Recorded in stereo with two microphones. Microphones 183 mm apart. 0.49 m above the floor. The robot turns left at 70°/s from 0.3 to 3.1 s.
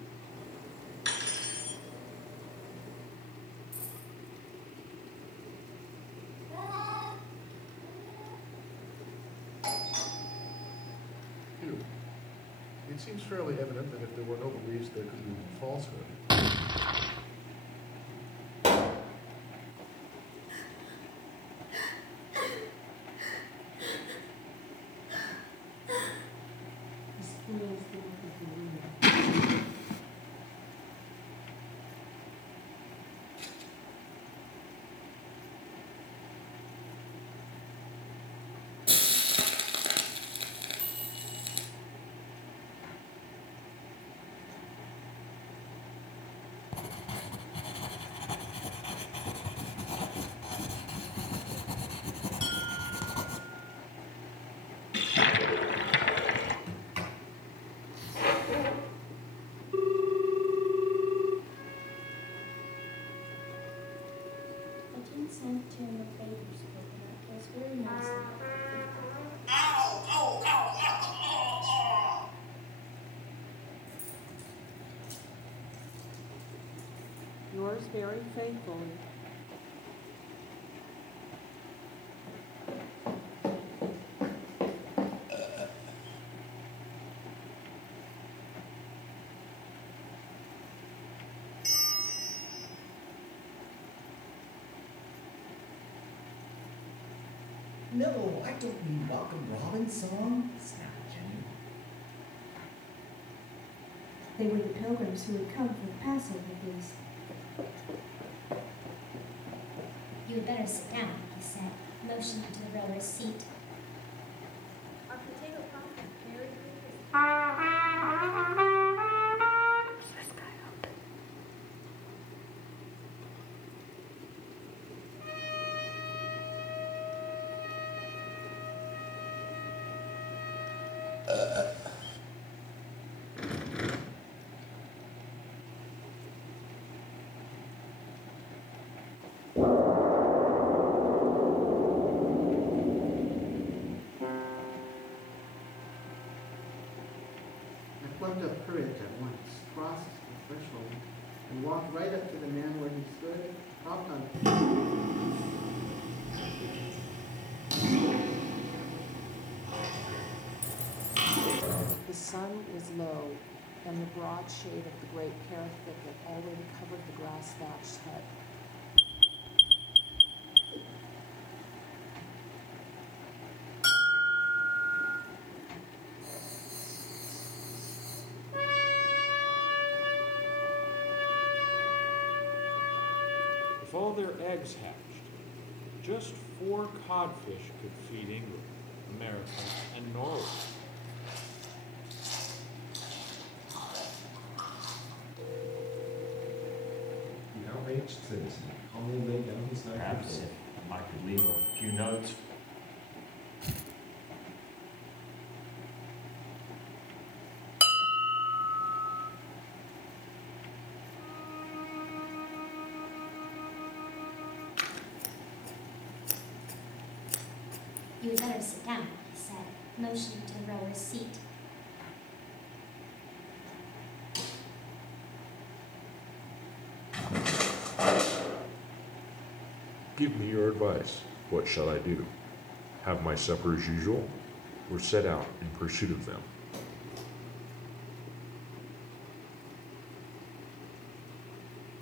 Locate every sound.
1.1 s cutlery clinking: 80° right, 3 m; by 1.8 s 135° right, 3 m
3.7 s a dropped coin: 55° left (ahead or behind), 1.6 m
6.5 s a cat meowing: 20° right (ahead or behind), 0.8 m
9.6 s a doorbell: 30° right (ahead or behind), 5.5 m
11.6 s a man speaking: centre (ahead or behind), 1.7 m
16.3 s an explosion: 25° right (ahead or behind), 0.5 m
18.6 s a pop: 40° right (ahead or behind), 2.0 m
20.5 s crying: 45° right (ahead or behind), 2.5 m
27.2 s a woman speaking: 20° right (ahead or behind), 6 m
29.0 s a zipper: 65° left (ahead or behind), 0.7 m
33.4 s scissors: 35° right (ahead or behind), 5 m
38.9 s frying: 30° right (ahead or behind), 1.2 m
40.8 s a chime: 5° right (ahead or behind), 1.6 m
46.7 s writing: 35° left (ahead or behind), 0.7 m
52.4 s a bell: 25° right (ahead or behind), 1.5 m
54.9 s a toilet flushing: 75° left (ahead or behind), 0.9 m
56.7 s a sliding door: 35° right (ahead or behind), 5.5 m
58.1 s a squeak: 60° left (ahead or behind), 0.9 m
59.7 s a ringtone: 35° right (ahead or behind), 0.6 m
61.5 s a trumpet: centre (ahead or behind), 6.5 m
64.9 s a woman speaking: 35° right (ahead or behind), 2 m
67.8 s a trumpet: 55° left (ahead or behind), 2 m
69.5 s a shout: 45° right (ahead or behind), 4.5 m
73.9 s keys jangling: 15° right (ahead or behind), 3 m
77.5 s a woman speaking: 25° left (ahead or behind), 0.9 m
82.3 s running footsteps: 10° left (ahead or behind), 6 m; by 85.2 s 20° left (ahead or behind), 3.5 m
85.3 s a bird: 45° left (ahead or behind), 1.1 m
91.6 s a bell: 5° left (ahead or behind), 5.5 m
97.9 s a man speaking: 60° right (ahead or behind), 3 m
104.4 s a woman speaking: 20° right (ahead or behind), 3.5 m
107.3 s footsteps: 20° right (ahead or behind), 3.5 m; by 110.2 s 40° right (ahead or behind), 3.5 m
110.3 s a woman speaking: 60° left (ahead or behind), 2.5 m
115.1 s a woman speaking: centre (ahead or behind), 3 m
117.1 s a trumpet: 10° right (ahead or behind), 1.4 m
120.0 s whispering: 10° left (ahead or behind), 0.8 m
125.2 s a trumpet: 55° left (ahead or behind), 2 m
131.3 s a bird: 25° right (ahead or behind), 1.3 m
133.4 s a rattle: 5° left (ahead or behind), 1.0 m
139.6 s an explosion: 30° right (ahead or behind), 2 m
144.2 s a piano: 30° right (ahead or behind), 4.5 m
148.0 s a man speaking: 10° right (ahead or behind), 4 m
154.3 s dripping: 45° right (ahead or behind), 0.6 m
160.6 s keys jangling: 15° right (ahead or behind), 1.5 m
162.1 s a woman speaking: 20° left (ahead or behind), 0.9 m
169.0 s an alarm: 5° left (ahead or behind), 0.7 m
170.7 s a whoosh: 45° right (ahead or behind), 0.9 m
173.8 s a bell: 20° right (ahead or behind), 4.5 m
176.2 s writing: 10° right (ahead or behind), 5.5 m
178.5 s a trumpet: 45° right (ahead or behind), 3 m
183.8 s a man speaking: 40° left (ahead or behind), 1.0 m
189.5 s chewing: 30° right (ahead or behind), 5.5 m
195.4 s a phone ringing: 25° left (ahead or behind), 3 m
197.5 s a man speaking: centre (ahead or behind), 3 m
199.9 s a man speaking: 5° left (ahead or behind), 3 m
201.4 s a chime: centre (ahead or behind), 6 m
203.6 s tearing paper: 60° right (ahead or behind), 0.5 m
207.8 s a bell: 10° right (ahead or behind), 0.6 m
211.2 s a violin: 25° left (ahead or behind), 2.5 m
214.8 s scissors: 50° left (ahead or behind), 1.1 m
218.2 s a woman speaking: centre (ahead or behind), 4 m
224.3 s a snare drum: 20° right (ahead or behind), 7 m
227.1 s a splash: 5° left (ahead or behind), 1.0 m
230.2 s a man speaking: 15° right (ahead or behind), 1.1 m
236.7 s a squeak: 35° right (ahead or behind), 5 m